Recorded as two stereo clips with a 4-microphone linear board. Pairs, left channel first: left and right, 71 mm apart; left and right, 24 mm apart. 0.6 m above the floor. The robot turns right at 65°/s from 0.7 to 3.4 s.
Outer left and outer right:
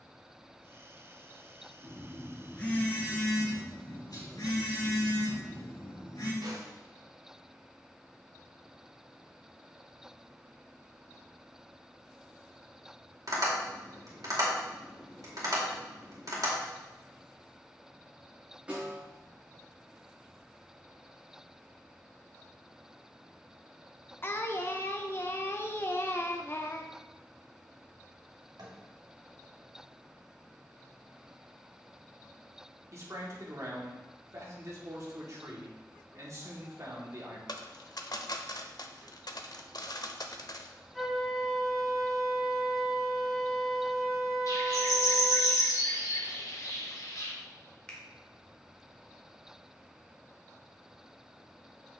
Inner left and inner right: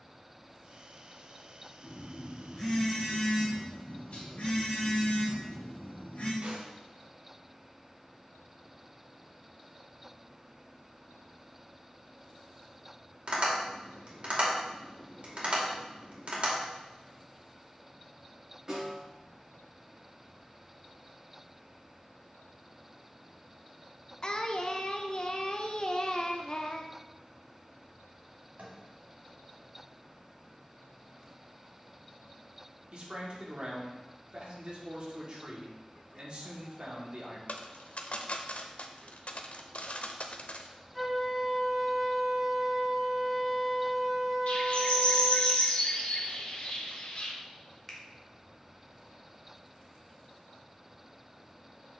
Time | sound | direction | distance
1.8 | a phone buzzing | 35° right | 4 m
6.4 | a snare drum | 75° right (ahead or behind) | 2 m
13.3 | tapping | 55° right (ahead or behind) | 2.5 m
18.7 | a snare drum | 20° right (ahead or behind) | 3.5 m
24.2 | singing | 35° left (ahead or behind) | 0.6 m
28.6 | tapping | 80° right | 2.5 m
32.9 | a man speaking | 45° right (ahead or behind) | 1.7 m
37.5 | a dropped coin | 65° left (ahead or behind) | 0.6 m
40.9 | a flute | 5° left (ahead or behind) | 1.6 m
44.5 | a bird | 55° left (ahead or behind) | 1.4 m
47.9 | a finger snap | 15° left (ahead or behind) | 1.6 m